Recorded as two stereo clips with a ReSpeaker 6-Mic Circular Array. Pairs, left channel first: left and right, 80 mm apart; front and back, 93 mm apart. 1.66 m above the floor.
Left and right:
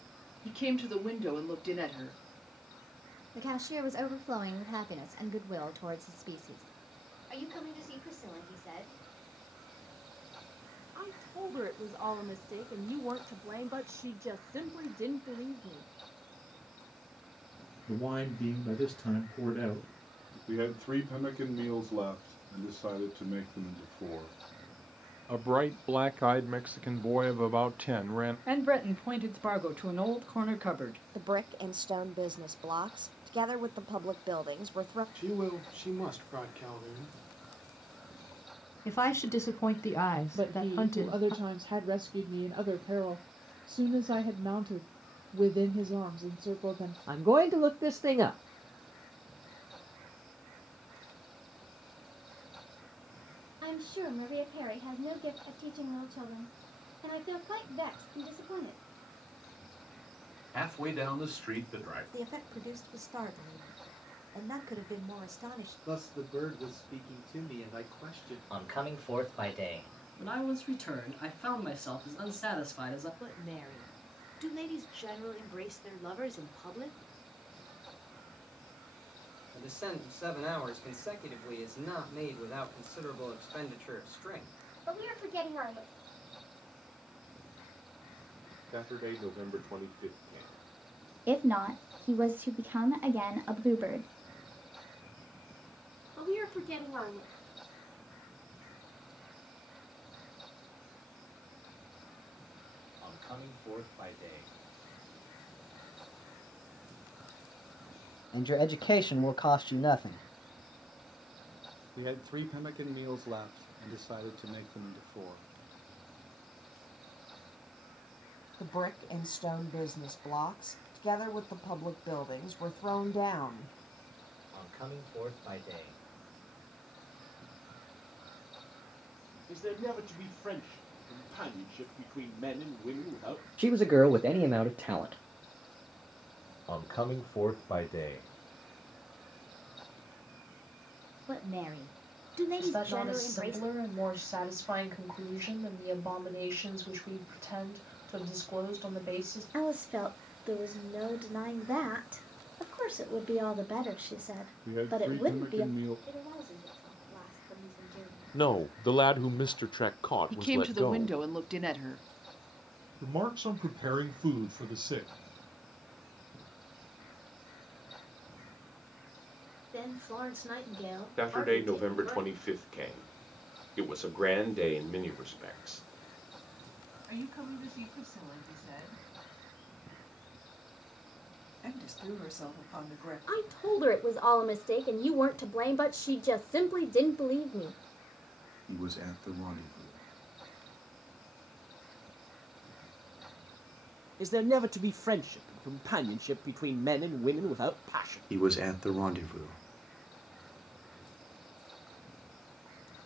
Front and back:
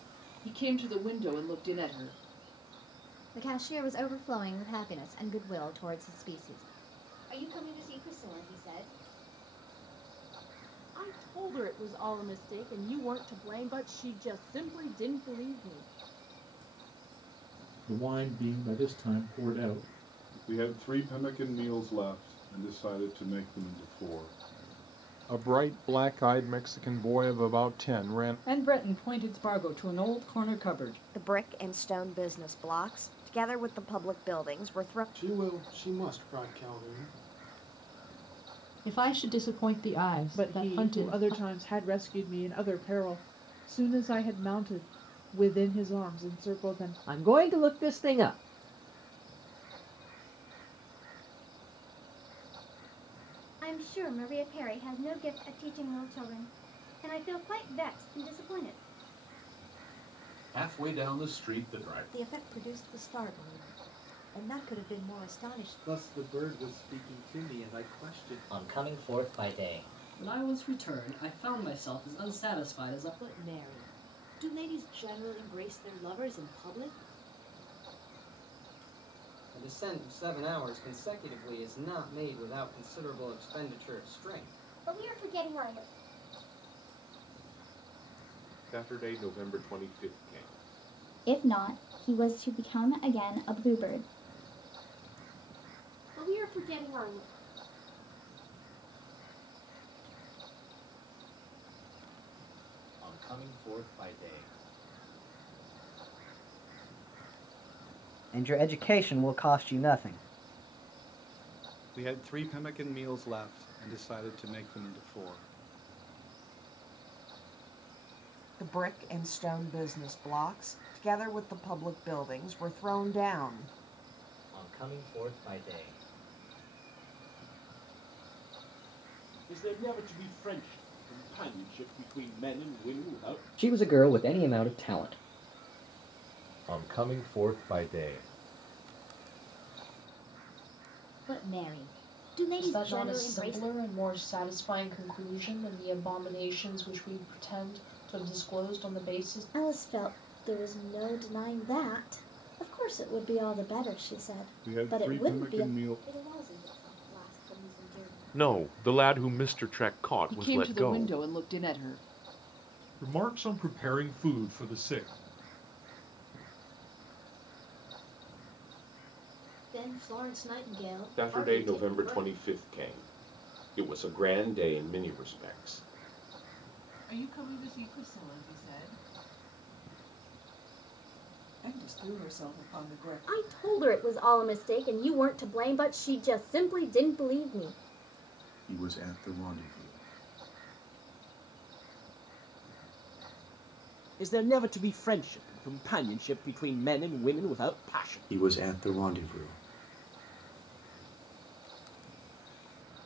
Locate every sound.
0.4 s a woman speaking: 175° right, 4 m
3.4 s a woman speaking: 45° right, 1.2 m
7.3 s a woman speaking: straight behind, 4 m
10.9 s a woman speaking: 140° right, 1.2 m
17.9 s a man speaking: 170° left, 3 m
20.5 s a man speaking: 25° right, 1.8 m
25.3 s a man speaking: 155° right, 0.6 m
28.5 s a man speaking: 20° right, 1.0 m
31.1 s a woman speaking: 75° right, 0.5 m
35.1 s a man speaking: 165° right, 2 m
38.9 s a woman speaking: 35° left, 1.2 m
40.4 s a woman speaking: 75° right, 0.7 m
47.1 s a woman speaking: 130° right, 0.6 m
53.6 s a woman speaking: 75° right, 1.7 m
60.5 s a man speaking: 170° right, 4 m
62.1 s a woman speaking: 45° right, 1.5 m
65.9 s a man speaking: 175° right, 1.6 m
68.5 s a man speaking: 175° right, 3.5 m
70.2 s a man speaking: 5° left, 3 m
73.2 s a woman speaking: straight behind, 1.6 m
79.5 s a man speaking: 170° right, 4.5 m
84.9 s a woman speaking: 155° right, 3.5 m
88.7 s a man speaking: 75° right, 1.8 m
91.3 s a woman speaking: 25° right, 1.2 m
96.2 s a woman speaking: 175° left, 4 m
103.0 s a man speaking: 140° right, 2.5 m
108.3 s a man speaking: 65° left, 0.7 m
112.0 s a man speaking: 85° right, 1.0 m
118.6 s a woman speaking: 75° left, 0.7 m
124.5 s a man speaking: 140° right, 2.5 m
129.5 s a man speaking: 15° right, 1.6 m
133.6 s a man speaking: 20° right, 0.7 m
136.7 s a man speaking: 140° left, 0.8 m
141.3 s a woman speaking: 30° right, 1.5 m
142.6 s a woman speaking: 30° right, 3.5 m
149.5 s a woman speaking: 20° right, 2.0 m
154.7 s a man speaking: 125° right, 0.8 m
156.1 s a woman speaking: 170° right, 4 m
158.3 s a man speaking: 75° left, 0.5 m
160.3 s a woman speaking: 10° right, 0.7 m
163.0 s a man speaking: 110° right, 1.1 m
169.7 s a woman speaking: 155° right, 4.5 m
171.2 s a man speaking: 175° right, 2.0 m
177.1 s a woman speaking: 30° right, 3.5 m
181.6 s a woman speaking: 175° right, 4 m
183.3 s a woman speaking: 35° left, 0.9 m
188.7 s a man speaking: 45° right, 2.0 m
194.2 s a man speaking: 50° right, 0.6 m
198.3 s a man speaking: 10° right, 1.5 m